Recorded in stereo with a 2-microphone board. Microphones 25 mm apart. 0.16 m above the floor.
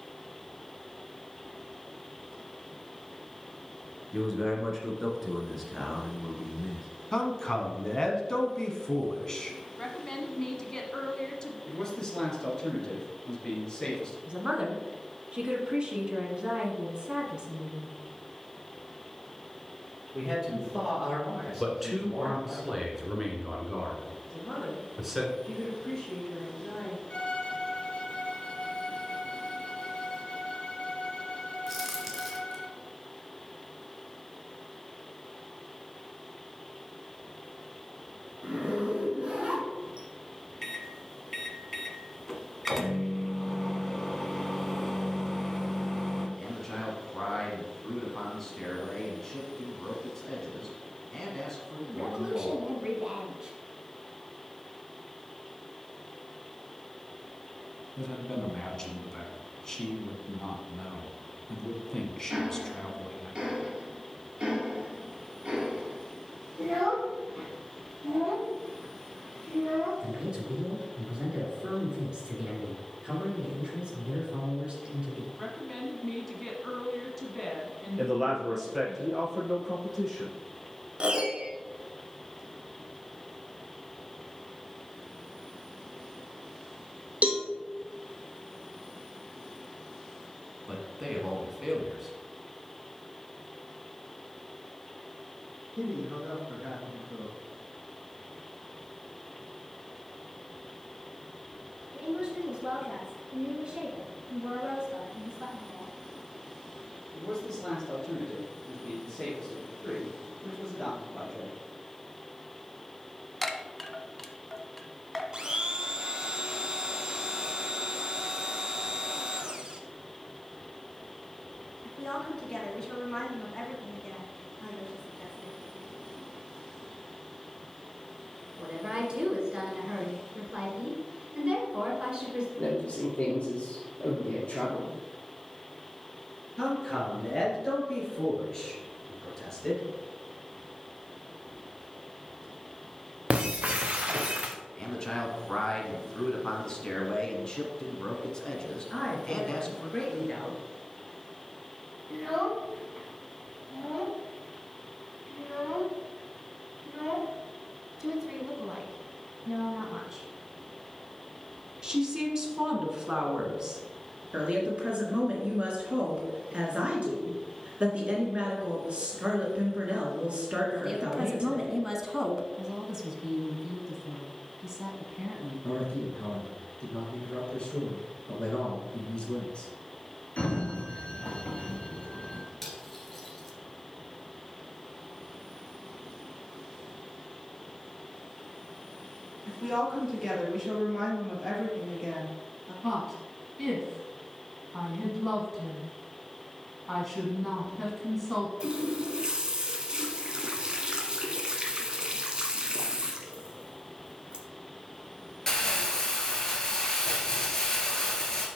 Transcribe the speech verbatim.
He was very much looked up to in this town and will be missed. Come, come, Ned. Don't be foolish. Recommended me to get earlier to... What's this last alternative? Was being the safest. As a mother, she could appreciate your anxiety and sadness in the room. We had to thaw our hearts. But two armed slaves remained on guard. As a mother, but said, she could appreciate your anxiety. Stairway and chipped and broke its edges and asked for more. Revolution and revenge. It had been imagined that she would not know and would think she was traveling. No. No. No. The Knights wheeled and presented a firm fist to the enemy, covering the entrance of their followers into the... Recommended me to get earlier to bed. In the latter respect, he offered no competition. But they have all been failures. Kitty hung up for half an hour. The English business well dressed, newly shaven, and wore a rosebud in his buttonhole. What's this last alternative? Would be the safest of the three, which was adopted by Joe. If we all come together, we shall remind them of everything again, Alyosha suggested. Whatever I do is done in a hurry, replied he, and therefore if I should risk noticing things is only a trouble. Come, come, Ned, don't be foolish, he protested. And the child cried and threw it upon the stairway and chipped and broke its edges. I and asked for greatly doubt. No. No. No. No. Two and three look alike. No, not much. She seems fond of flowers. Early at the present moment, you must hope, as I do, that the enigmatical Scarlet Pimpernel will start her. At the present moment, you must hope. As all this was being revealed to Phil, he sat apparently. Dorothea, however, did not interrupt her story, but led on in these words. If we all come together, we shall remind them of everything again. But if I had loved him, I should not have consulted.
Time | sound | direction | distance
4.1 | a man speaking | centre (ahead or behind) | 1.8 m
7.1 | a man speaking | 25° left (ahead or behind) | 1.1 m
9.8 | a woman speaking | 25° left (ahead or behind) | 1.1 m
11.6 | a man speaking | 20° left (ahead or behind) | 2.5 m
14.3 | a woman speaking | 40° right (ahead or behind) | 1.5 m
20.1 | a man speaking | 10° right (ahead or behind) | 3.5 m
21.6 | a man speaking | 5° right (ahead or behind) | 1.6 m
24.3 | a woman speaking | 25° left (ahead or behind) | 3.5 m
27.1 | a violin | 65° left (ahead or behind) | 1.7 m
31.7 | a crack | centre (ahead or behind) | 1.9 m
38.4 | a zipper | 40° right (ahead or behind) | 2.0 m
40.6 | a microwave | 10° left (ahead or behind) | 1.0 m
46.4 | a man speaking | 15° left (ahead or behind) | 1.3 m
51.9 | a woman speaking | 25° right (ahead or behind) | 1.1 m
58.0 | a man speaking | 20° left (ahead or behind) | 1.1 m
62.3 | ticking | 40° right (ahead or behind) | 3 m
66.6 | a child speaking | 10° right (ahead or behind) | 2.5 m
70.0 | a man speaking | 40° right (ahead or behind) | 3.5 m
75.4 | a woman speaking | 10° left (ahead or behind) | 1.5 m
78.0 | a man speaking | centre (ahead or behind) | 3 m
81.0 | a piano | 45° right (ahead or behind) | 1.1 m
87.2 | a cowbell | 80° right | 1.2 m
90.7 | a man speaking | centre (ahead or behind) | 1.5 m
95.8 | a man speaking | 40° right (ahead or behind) | 3 m
101.9 | a woman speaking | 40° right (ahead or behind) | 1.4 m
107.1 | a man speaking | 20° left (ahead or behind) | 2.5 m
113.4 | a chime | 10° left (ahead or behind) | 0.7 m
115.3 | a blender | 35° right (ahead or behind) | 0.9 m
121.8 | a woman speaking | 30° left (ahead or behind) | 1.7 m
128.6 | a woman speaking | 40° right (ahead or behind) | 2.5 m
132.6 | a man speaking | 55° left (ahead or behind) | 2 m
136.6 | a man speaking | 20° left (ahead or behind) | 3.5 m
143.3 | breaking glass | 75° right (ahead or behind) | 1.0 m
144.8 | a man speaking | 35° left (ahead or behind) | 1.4 m
148.9 | a man speaking | 20° left (ahead or behind) | 2 m
152.1 | a child speaking | 10° left (ahead or behind) | 0.7 m
158.0 | a woman speaking | 15° right (ahead or behind) | 1.4 m
161.8 | a woman speaking | 25° right (ahead or behind) | 1.5 m
164.3 | a woman speaking | 55° right (ahead or behind) | 2.5 m
170.7 | a woman speaking | 15° right (ahead or behind) | 1.1 m
172.6 | a woman speaking | 20° right (ahead or behind) | 1.3 m
175.6 | a man speaking | 50° left (ahead or behind) | 2.5 m
180.4 | a sliding door | 65° left (ahead or behind) | 1.3 m
182.6 | cutlery clinking | 10° left (ahead or behind) | 1.7 m
189.5 | a woman speaking | centre (ahead or behind) | 3 m
192.8 | a woman speaking | 5° left (ahead or behind) | 1.1 m
198.6 | a running tap | 35° right (ahead or behind) | 1.1 m
205.5 | crumpling | 20° left (ahead or behind) | 2 m